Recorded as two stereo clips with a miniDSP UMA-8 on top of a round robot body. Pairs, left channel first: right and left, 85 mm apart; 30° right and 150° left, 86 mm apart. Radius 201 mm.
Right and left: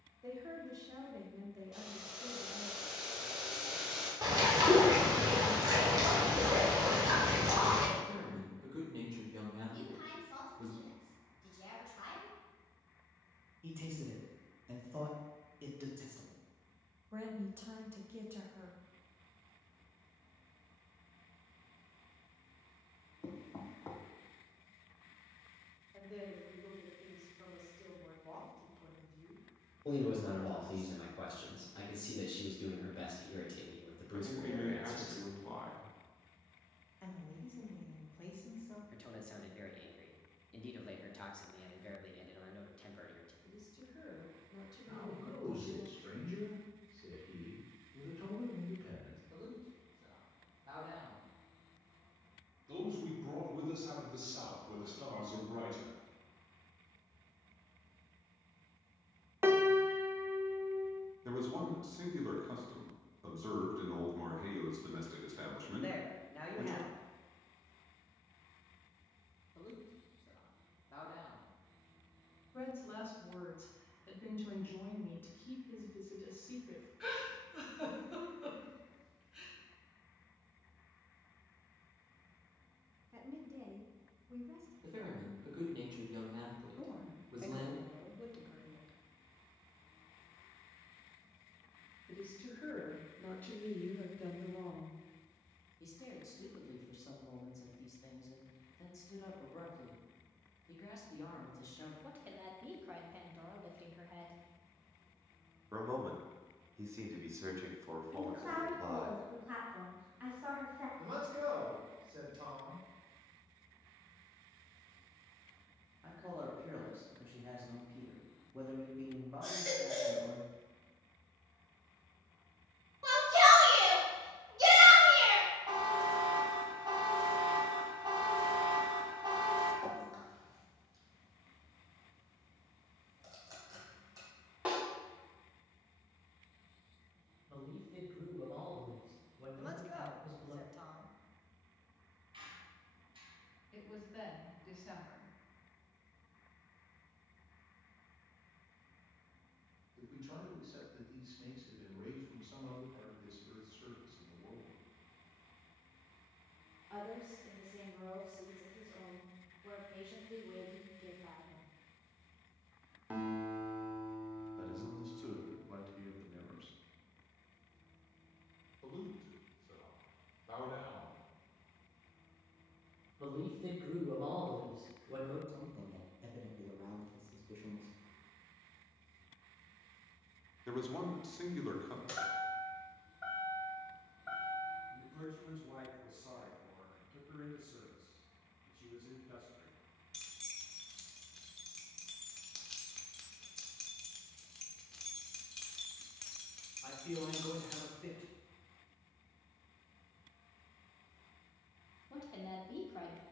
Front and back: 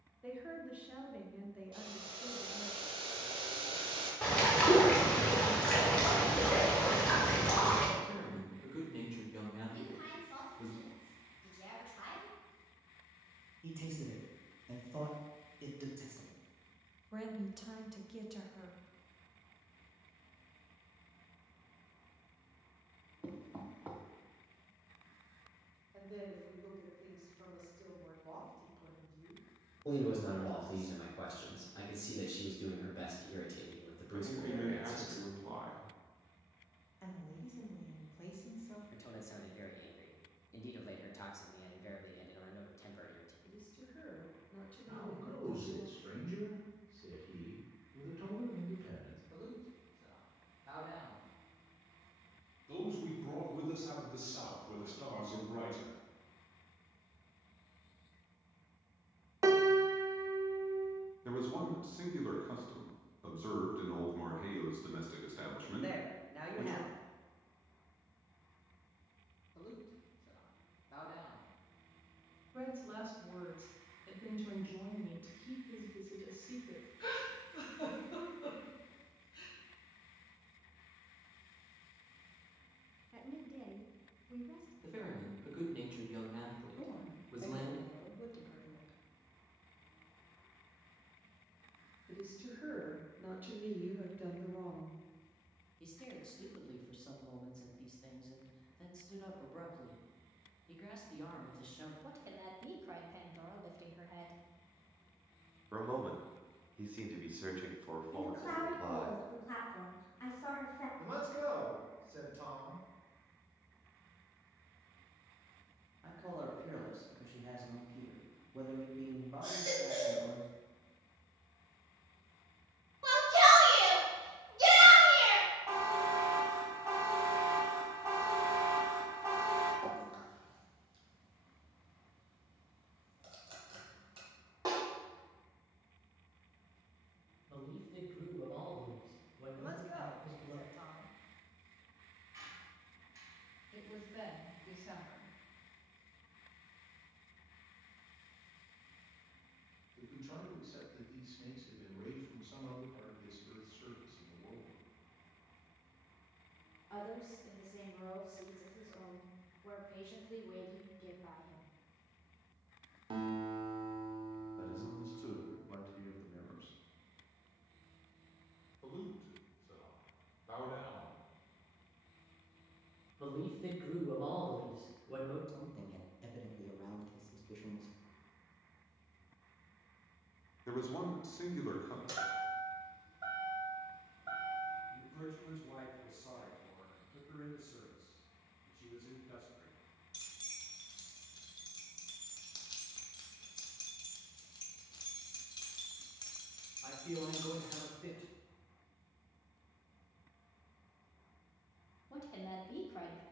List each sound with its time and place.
0.2 s a woman speaking: 80° left, 1.0 m
1.7 s boiling: 175° left, 0.7 m
4.2 s a bird: 45° left, 1.1 m
8.0 s a man speaking: 70° left, 1.9 m
9.7 s a woman speaking: 90° right, 1.6 m
13.6 s a man speaking: 125° left, 1.2 m
17.1 s a woman speaking: 65° left, 1.0 m
23.2 s knocking: 145° right, 0.7 m
25.9 s a woman speaking: straight behind, 1.6 m
29.9 s a man speaking: 70° right, 1.6 m
34.1 s a man speaking: 160° right, 1.4 m
37.0 s a woman speaking: 50° right, 1.3 m
38.9 s a man speaking: 20° right, 0.9 m
43.4 s a woman speaking: 95° right, 1.6 m
44.9 s a man speaking: 160° right, 1.9 m
49.3 s a man speaking: 105° left, 1.5 m
52.7 s a man speaking: 100° left, 2 m
59.4 s a piano: 135° left, 0.5 m
61.2 s a man speaking: 95° left, 1.1 m
65.8 s a man speaking: 145° right, 1.2 m
69.5 s a man speaking: 50° right, 1.0 m
72.5 s a woman speaking: 150° right, 1.4 m
77.0 s a giggle: 10° left, 1.0 m
83.1 s a woman speaking: 80° left, 0.9 m
84.8 s a man speaking: 75° left, 1.4 m
86.8 s a woman speaking: 10° right, 1.0 m
92.1 s a woman speaking: 150° right, 1.7 m
95.8 s a man speaking: 105° right, 1.3 m
102.0 s a woman speaking: 140° left, 1.0 m
105.7 s a man speaking: 95° left, 0.9 m
108.1 s a woman speaking: 20° left, 1.3 m
111.0 s a man speaking: 85° left, 1.7 m
116.0 s a man speaking: 135° left, 1.3 m
119.4 s a baby crying: 175° right, 1.8 m
123.0 s a shout: 120° left, 1.8 m
125.7 s a buzzer: 100° left, 1.1 m
129.8 s dripping: 140° left, 0.7 m
134.7 s a snare drum: 160° left, 1.6 m
137.5 s a man speaking: 165° left, 1.8 m
139.6 s a man speaking: 170° left, 0.9 m
142.3 s a squeak: 100° left, 0.8 m
143.7 s a woman speaking: 165° right, 1.4 m
149.9 s a man speaking: 120° left, 2.0 m
156.9 s a woman speaking: 25° left, 1.1 m
163.1 s a guitar: 165° left, 0.6 m
164.6 s a man speaking: 10° left, 1.0 m
168.8 s a man speaking: 80° right, 1.6 m
173.2 s a man speaking: 70° left, 1.8 m
175.5 s a man speaking: 50° left, 1.3 m
180.7 s a man speaking: straight ahead, 1.0 m
182.1 s a chime: 165° right, 0.7 m
184.9 s a man speaking: 30° left, 1.6 m
190.1 s keys jangling: 5° right, 0.9 m
196.8 s a man speaking: 155° right, 1.4 m
202.1 s a woman speaking: 70° right, 1.2 m